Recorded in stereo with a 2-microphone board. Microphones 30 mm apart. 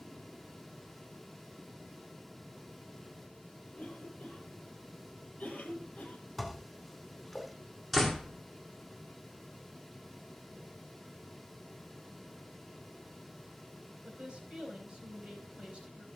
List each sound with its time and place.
3.8 s a cough: 55° left (ahead or behind), 4.5 m
6.4 s dishes clattering: centre (ahead or behind), 1.5 m
7.9 s a door slam: centre (ahead or behind), 1.7 m
14.0 s a woman speaking: 30° right (ahead or behind), 4 m